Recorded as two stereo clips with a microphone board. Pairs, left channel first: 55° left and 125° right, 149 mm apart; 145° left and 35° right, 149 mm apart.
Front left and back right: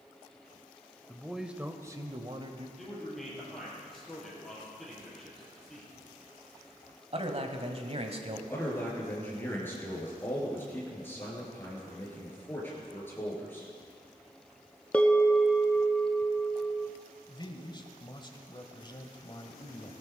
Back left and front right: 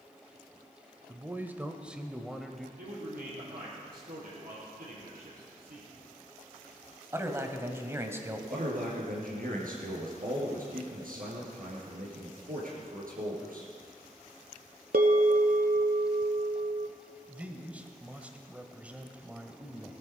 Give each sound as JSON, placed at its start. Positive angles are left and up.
{"t": 1.1, "sound": "a man speaking", "azimuth_deg": -15, "distance_m": 0.8}
{"t": 2.8, "sound": "a man speaking", "azimuth_deg": -35, "distance_m": 7.5}
{"t": 7.1, "sound": "a man speaking", "azimuth_deg": -100, "distance_m": 1.4}
{"t": 8.5, "sound": "a man speaking", "azimuth_deg": -20, "distance_m": 4.5}
{"t": 14.9, "sound": "a bell", "azimuth_deg": -25, "distance_m": 1.0}
{"t": 17.3, "sound": "a man speaking", "azimuth_deg": 35, "distance_m": 1.3}